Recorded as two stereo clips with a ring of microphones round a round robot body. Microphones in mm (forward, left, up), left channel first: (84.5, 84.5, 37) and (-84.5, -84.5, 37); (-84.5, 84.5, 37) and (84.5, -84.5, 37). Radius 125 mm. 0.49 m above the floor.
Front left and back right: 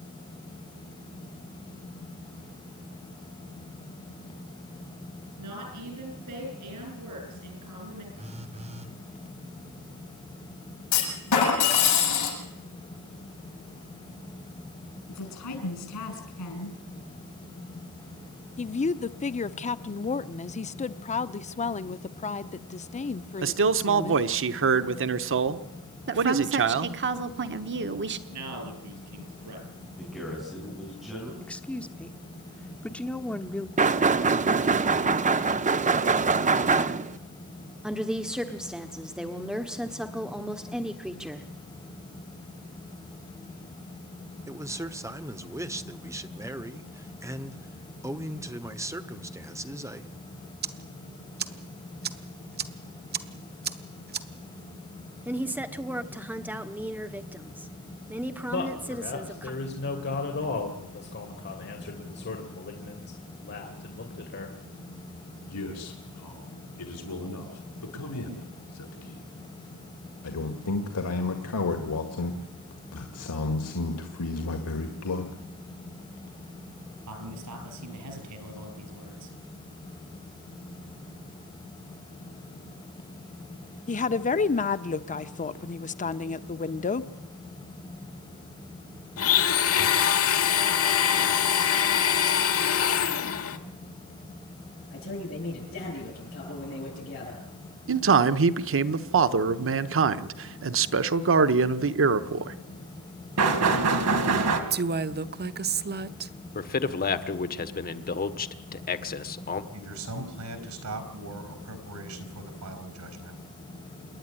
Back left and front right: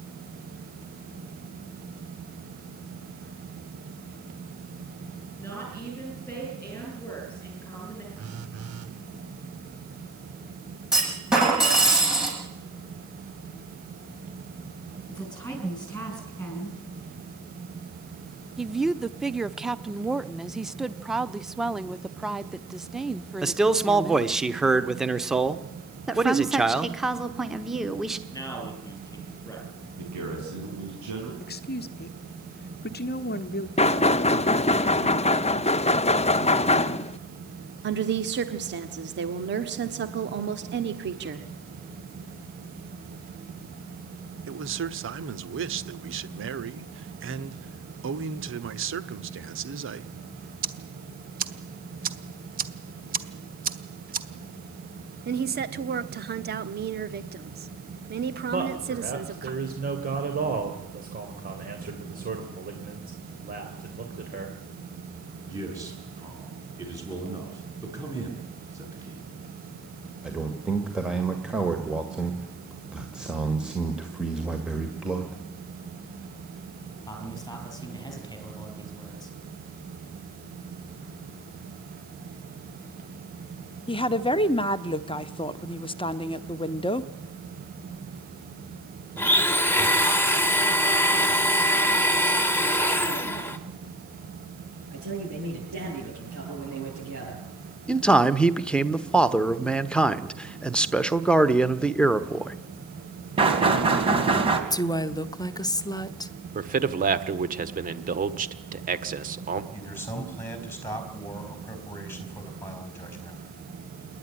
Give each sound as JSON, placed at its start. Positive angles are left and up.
{"t": 5.4, "sound": "a woman speaking", "azimuth_deg": -140, "distance_m": 9.0}
{"t": 8.2, "sound": "a phone buzzing", "azimuth_deg": -70, "distance_m": 1.8}
{"t": 10.9, "sound": "a clunk", "azimuth_deg": 45, "distance_m": 8.0}
{"t": 15.1, "sound": "a woman speaking", "azimuth_deg": 50, "distance_m": 6.0}
{"t": 18.6, "sound": "a woman speaking", "azimuth_deg": 40, "distance_m": 0.7}
{"t": 23.4, "sound": "a man speaking", "azimuth_deg": -130, "distance_m": 1.0}
{"t": 26.1, "sound": "a woman speaking", "azimuth_deg": -135, "distance_m": 1.2}
{"t": 28.3, "sound": "a man speaking", "azimuth_deg": -145, "distance_m": 7.0}
{"t": 30.0, "sound": "a man speaking", "azimuth_deg": -45, "distance_m": 5.0}
{"t": 31.4, "sound": "a woman speaking", "azimuth_deg": 125, "distance_m": 1.2}
{"t": 33.8, "sound": "knocking", "azimuth_deg": -175, "distance_m": 0.7}
{"t": 37.8, "sound": "a woman speaking", "azimuth_deg": -50, "distance_m": 1.4}
{"t": 44.5, "sound": "a man speaking", "azimuth_deg": -60, "distance_m": 1.3}
{"t": 50.6, "sound": "ticking", "azimuth_deg": -95, "distance_m": 1.3}
{"t": 55.2, "sound": "a woman speaking", "azimuth_deg": -55, "distance_m": 1.3}
{"t": 58.5, "sound": "a man speaking", "azimuth_deg": 5, "distance_m": 3.0}
{"t": 65.5, "sound": "a man speaking", "azimuth_deg": 30, "distance_m": 7.0}
{"t": 70.2, "sound": "a man speaking", "azimuth_deg": 40, "distance_m": 1.9}
{"t": 77.1, "sound": "a man speaking", "azimuth_deg": -150, "distance_m": 5.5}
{"t": 83.9, "sound": "a woman speaking", "azimuth_deg": 80, "distance_m": 0.9}
{"t": 89.2, "sound": "a blender", "azimuth_deg": 55, "distance_m": 1.8}
{"t": 94.9, "sound": "a man speaking", "azimuth_deg": -10, "distance_m": 10.0}
{"t": 97.9, "sound": "a man speaking", "azimuth_deg": -140, "distance_m": 1.1}
{"t": 103.4, "sound": "knocking", "azimuth_deg": -115, "distance_m": 2.5}
{"t": 104.7, "sound": "a woman speaking", "azimuth_deg": -155, "distance_m": 1.0}
{"t": 106.5, "sound": "a man speaking", "azimuth_deg": 0, "distance_m": 1.5}
{"t": 109.7, "sound": "a man speaking", "azimuth_deg": -145, "distance_m": 4.5}